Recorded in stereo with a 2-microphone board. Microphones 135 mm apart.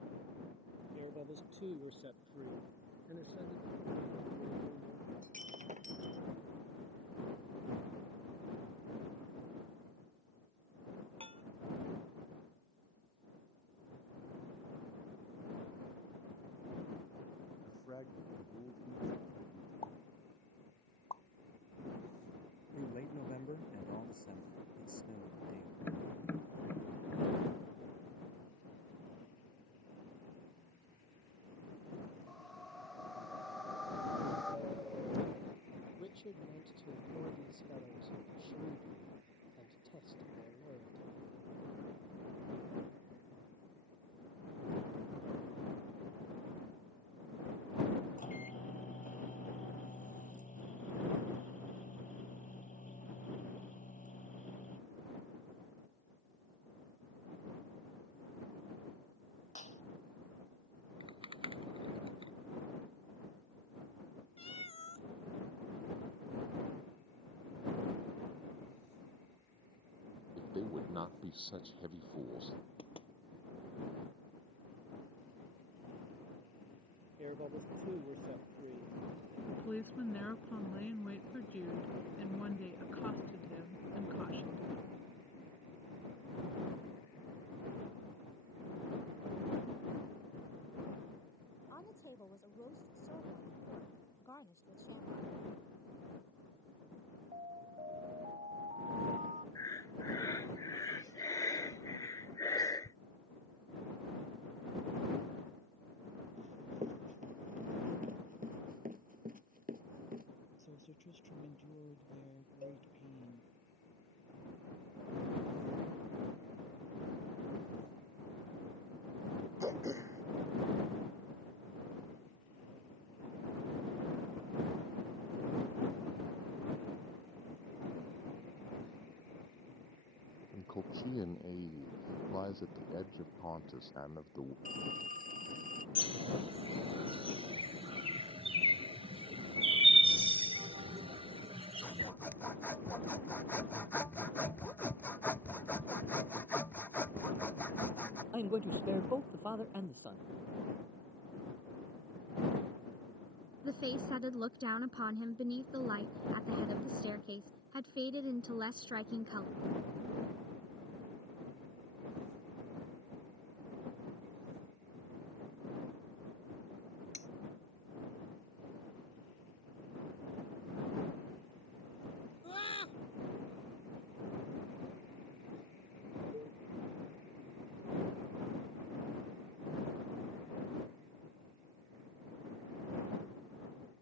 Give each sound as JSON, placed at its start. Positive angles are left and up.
{"t": 0.9, "sound": "a man speaking", "side_deg": -55}
{"t": 5.2, "sound": "breaking glass", "side_deg": -65}
{"t": 11.2, "sound": "dishes clattering", "side_deg": -45}
{"t": 17.6, "sound": "a man speaking", "side_deg": 30}
{"t": 19.8, "sound": "a pop", "side_deg": 45}
{"t": 22.8, "sound": "a man speaking", "side_deg": 80}
{"t": 25.8, "sound": "tapping", "side_deg": 15}
{"t": 32.3, "sound": "a whoosh", "side_deg": 0}
{"t": 36.0, "sound": "a man speaking", "side_deg": 35}
{"t": 48.2, "sound": "a microwave", "side_deg": 65}
{"t": 59.5, "sound": "a clap", "side_deg": 60}
{"t": 61.0, "sound": "a rattle", "side_deg": -40}
{"t": 64.4, "sound": "a cat meowing", "side_deg": 45}
{"t": 70.4, "sound": "a man speaking", "side_deg": -40}
{"t": 72.8, "sound": "knocking", "side_deg": 40}
{"t": 77.2, "sound": "a man speaking", "side_deg": -65}
{"t": 79.5, "sound": "a woman speaking", "side_deg": 10}
{"t": 91.7, "sound": "a woman speaking", "side_deg": 25}
{"t": 97.3, "sound": "an alarm", "side_deg": -70}
{"t": 99.5, "sound": "breathing", "side_deg": 30}
{"t": 106.4, "sound": "running footsteps", "side_deg": -55}
{"t": 110.6, "sound": "a woman speaking", "side_deg": 60}
{"t": 112.6, "sound": "a cowbell", "side_deg": -70}
{"t": 119.6, "sound": "throat clearing", "side_deg": -25}
{"t": 130.5, "sound": "a man speaking", "side_deg": 30}
{"t": 134.7, "sound": "a phone ringing", "side_deg": -70}
{"t": 135.9, "sound": "a bird", "side_deg": -40}
{"t": 141.8, "sound": "sawing", "side_deg": 10}
{"t": 148.3, "sound": "a man speaking", "side_deg": -15}
{"t": 153.6, "sound": "a woman speaking", "side_deg": -35}
{"t": 167.1, "sound": "cutlery clinking", "side_deg": 55}
{"t": 172.4, "sound": "a scream", "side_deg": 40}
{"t": 176.3, "sound": "a cowbell", "side_deg": -45}